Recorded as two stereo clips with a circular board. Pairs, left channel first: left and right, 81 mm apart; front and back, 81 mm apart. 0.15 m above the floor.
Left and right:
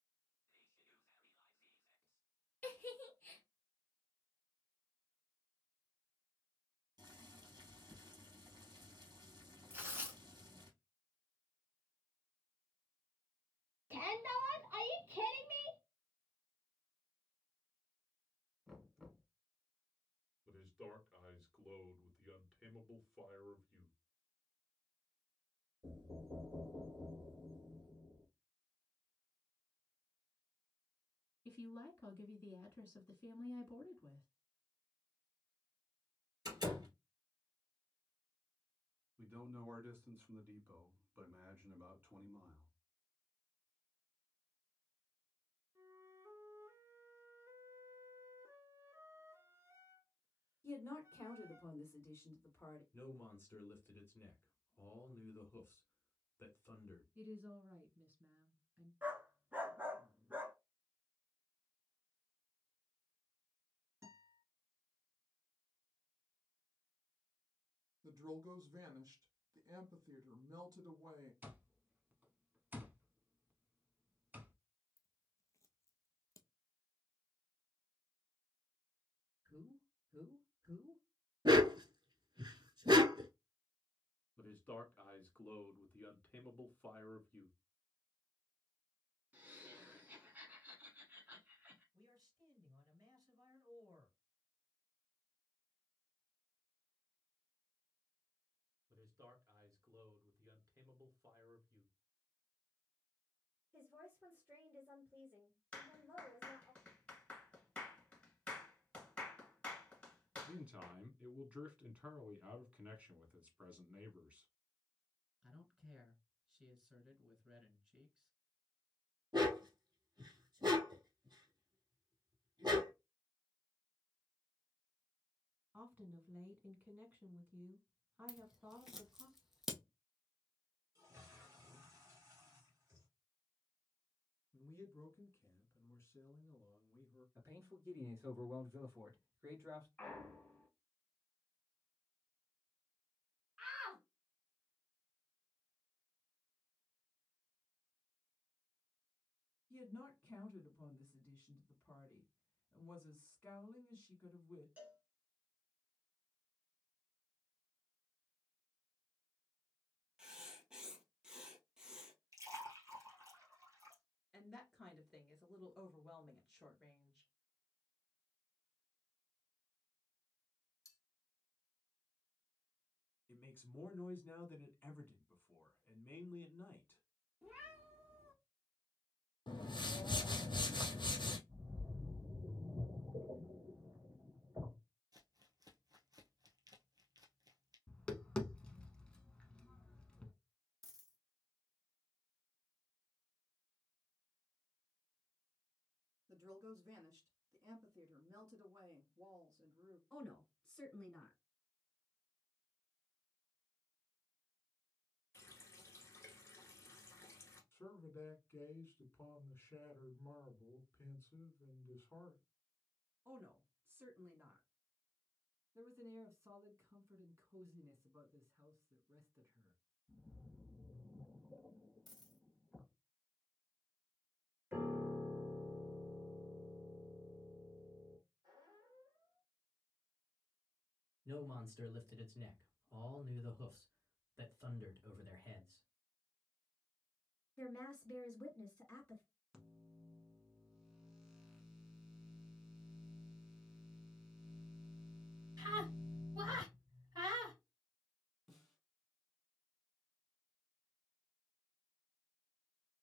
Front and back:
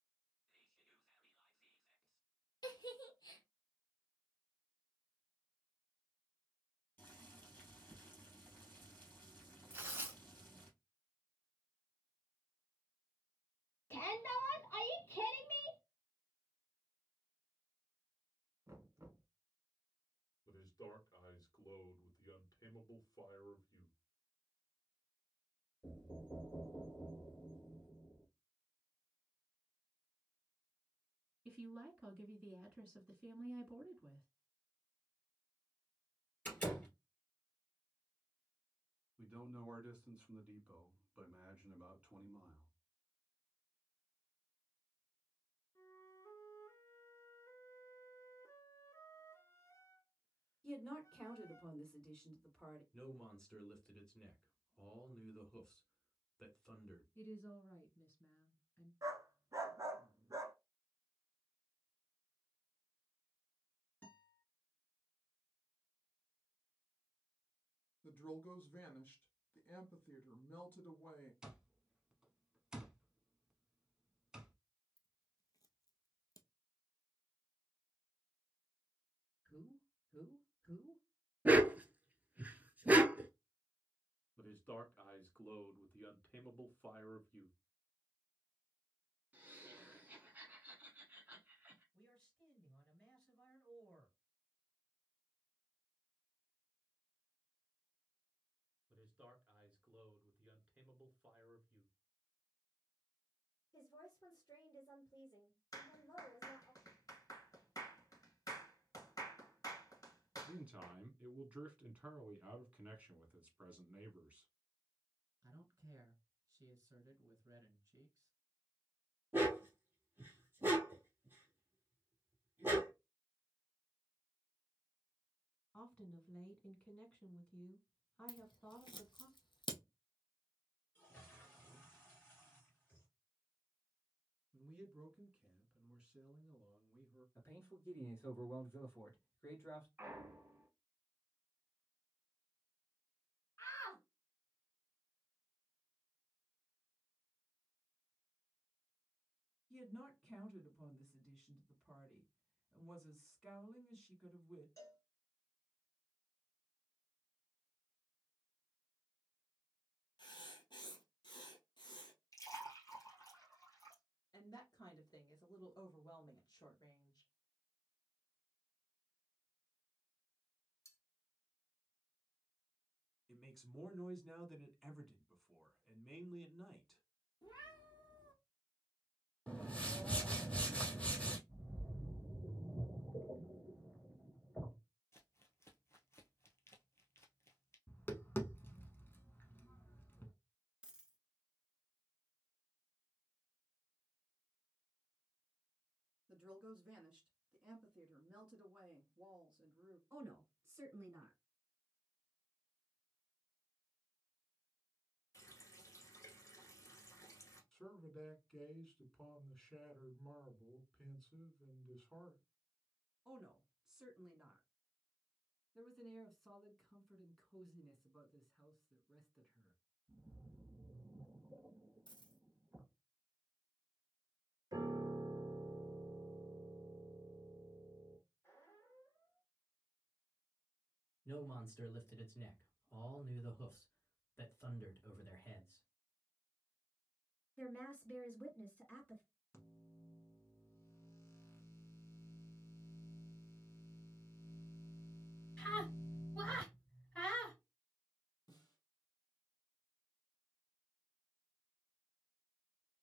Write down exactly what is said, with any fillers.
Ten dollars? Are you kidding me? But his dark eyes glowed with the untamable fire of youth. If you like, I'll give you the address of the family I boarded with. We don't know our distance from the depot, but imagine about twenty miles. He had not counted upon this addition to the party. No monster lifted its neck. All knew the hoofs that thundered. It is all right, Miss Ma'am. I'm... The Drolgos vanished. The amphitheater melted away. Who? Who? Who? But his dark eyes glowed with the untamable fire of youth. We are standing on a massive iron ore. But his dark eyes glowed with the untamable fire of youth. His voice, when strained, is unpleasing. When low is not... In time, it will drift entirely out of connection with its present neighbors. I don't care, she asserted with reddened cheeks. Often of late, in connection with you, I have thought of the con- When we had broken camp and were sailing along, we heard a painful giddiness overwhelmed Villefort. Great drafts. Ow! He had not counted upon this addition to the party, and was as scowling as she could have wished. And that kind of thing is a little overwhelming at short range. It makes more noise now than it ever did before, and mainly at night. The Drolgos vanished. The amphitheater melted away, walls and roof. Oh no, certainly not. Servadac gazed upon the shattered marble, pensive and disheartened. Oh no, certainly not. There was an air of solid comfort and coziness about this house that rested her. No monster lifted its neck. All knew the hoofs that thundered over their heads. Their mass bears witness to apathy. Ah! Wah! Ah!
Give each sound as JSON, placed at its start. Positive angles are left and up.
{"t": 0.5, "sound": "whispering", "azimuth_deg": 90, "distance_m": 1.1}
{"t": 2.6, "sound": "a giggle", "azimuth_deg": 20, "distance_m": 1.3}
{"t": 7.0, "sound": "boiling", "azimuth_deg": -65, "distance_m": 2.0}
{"t": 9.7, "sound": "tearing paper", "azimuth_deg": -135, "distance_m": 0.9}
{"t": 13.9, "sound": "a shout", "azimuth_deg": -40, "distance_m": 1.9}
{"t": 18.7, "sound": "knocking", "azimuth_deg": -175, "distance_m": 1.2}
{"t": 20.5, "sound": "a man speaking", "azimuth_deg": -5, "distance_m": 2.0}
{"t": 25.8, "sound": "knocking", "azimuth_deg": -65, "distance_m": 2.5}
{"t": 31.4, "sound": "a woman speaking", "azimuth_deg": 115, "distance_m": 1.6}
{"t": 36.5, "sound": "a door slam", "azimuth_deg": -65, "distance_m": 2.0}
{"t": 39.2, "sound": "a man speaking", "azimuth_deg": -120, "distance_m": 1.5}
{"t": 45.8, "sound": "a flute", "azimuth_deg": -45, "distance_m": 0.6}
{"t": 50.6, "sound": "a woman speaking", "azimuth_deg": 75, "distance_m": 1.6}
{"t": 52.9, "sound": "a man speaking", "azimuth_deg": 75, "distance_m": 1.6}
{"t": 57.1, "sound": "a woman speaking", "azimuth_deg": -40, "distance_m": 1.3}
{"t": 59.0, "sound": "a dog barking", "azimuth_deg": -150, "distance_m": 0.7}
{"t": 64.0, "sound": "a guitar", "azimuth_deg": -60, "distance_m": 1.8}
{"t": 68.0, "sound": "a woman speaking", "azimuth_deg": -65, "distance_m": 1.8}
{"t": 71.4, "sound": "an alarm clock", "azimuth_deg": -115, "distance_m": 0.8}
{"t": 75.0, "sound": "scissors", "azimuth_deg": 40, "distance_m": 0.6}
{"t": 79.5, "sound": "a man speaking", "azimuth_deg": -70, "distance_m": 2.0}
{"t": 81.5, "sound": "a dog barking", "azimuth_deg": -110, "distance_m": 0.5}
{"t": 84.4, "sound": "a man speaking", "azimuth_deg": 45, "distance_m": 1.3}
{"t": 89.3, "sound": "laughter", "azimuth_deg": -135, "distance_m": 1.1}
{"t": 91.9, "sound": "a man speaking", "azimuth_deg": -70, "distance_m": 2.5}
{"t": 98.9, "sound": "a man speaking", "azimuth_deg": -115, "distance_m": 1.8}
{"t": 103.7, "sound": "a woman speaking", "azimuth_deg": -25, "distance_m": 2.0}
{"t": 105.7, "sound": "a clap", "azimuth_deg": 20, "distance_m": 1.8}
{"t": 110.5, "sound": "a man speaking", "azimuth_deg": -140, "distance_m": 1.1}
{"t": 115.4, "sound": "a man speaking", "azimuth_deg": -165, "distance_m": 1.4}
{"t": 119.3, "sound": "a dog barking", "azimuth_deg": -115, "distance_m": 1.3}
{"t": 125.7, "sound": "a woman speaking", "azimuth_deg": -55, "distance_m": 1.3}
{"t": 128.3, "sound": "scissors", "azimuth_deg": -5, "distance_m": 1.0}
{"t": 130.9, "sound": "a toilet flushing", "azimuth_deg": -60, "distance_m": 2.0}
{"t": 134.5, "sound": "a man speaking", "azimuth_deg": 110, "distance_m": 1.4}
{"t": 137.3, "sound": "a man speaking", "azimuth_deg": -45, "distance_m": 1.9}
{"t": 140.0, "sound": "a clunk", "azimuth_deg": 145, "distance_m": 1.3}
{"t": 143.6, "sound": "a shout", "azimuth_deg": -15, "distance_m": 1.3}
{"t": 149.7, "sound": "a woman speaking", "azimuth_deg": 80, "distance_m": 1.2}
{"t": 154.8, "sound": "a cowbell", "azimuth_deg": -20, "distance_m": 1.3}
{"t": 160.2, "sound": "writing", "azimuth_deg": -10, "distance_m": 1.1}
{"t": 162.3, "sound": "a splash", "azimuth_deg": -45, "distance_m": 1.5}
{"t": 164.3, "sound": "a woman speaking", "azimuth_deg": 0, "distance_m": 1.9}
{"t": 170.8, "sound": "cutlery clinking", "azimuth_deg": 50, "distance_m": 1.3}
{"t": 173.3, "sound": "a man speaking", "azimuth_deg": 85, "distance_m": 1.1}
{"t": 177.4, "sound": "a cat meowing", "azimuth_deg": -10, "distance_m": 1.7}
{"t": 179.5, "sound": "a whoosh", "azimuth_deg": 75, "distance_m": 1.2}
{"t": 181.5, "sound": "a splash", "azimuth_deg": -70, "distance_m": 2.5}
{"t": 185.1, "sound": "crumpling", "azimuth_deg": -55, "distance_m": 0.9}
{"t": 187.9, "sound": "tapping", "azimuth_deg": 25, "distance_m": 0.7}
{"t": 190.8, "sound": "a dropped coin", "azimuth_deg": -105, "distance_m": 0.9}
{"t": 196.3, "sound": "a woman speaking", "azimuth_deg": -105, "distance_m": 1.3}
{"t": 200.1, "sound": "a woman speaking", "azimuth_deg": 165, "distance_m": 1.3}
{"t": 205.3, "sound": "a running tap", "azimuth_deg": 40, "distance_m": 1.2}
{"t": 207.7, "sound": "a man speaking", "azimuth_deg": 80, "distance_m": 1.4}
{"t": 213.2, "sound": "a woman speaking", "azimuth_deg": -105, "distance_m": 1.2}
{"t": 215.8, "sound": "a man speaking", "azimuth_deg": -85, "distance_m": 1.3}
{"t": 220.1, "sound": "a splash", "azimuth_deg": 175, "distance_m": 1.5}
{"t": 222.1, "sound": "a dropped coin", "azimuth_deg": 0, "distance_m": 1.6}
{"t": 224.7, "sound": "a piano", "azimuth_deg": -150, "distance_m": 1.1}
{"t": 228.4, "sound": "a squeak", "azimuth_deg": -60, "distance_m": 1.8}
{"t": 231.2, "sound": "a man speaking", "azimuth_deg": -50, "distance_m": 2.5}
{"t": 237.6, "sound": "a woman speaking", "azimuth_deg": 40, "distance_m": 1.5}
{"t": 239.5, "sound": "a microwave", "azimuth_deg": -15, "distance_m": 1.0}
{"t": 245.6, "sound": "a scream", "azimuth_deg": -75, "distance_m": 2.5}
{"t": 248.5, "sound": "a snare drum", "azimuth_deg": 0, "distance_m": 2.5}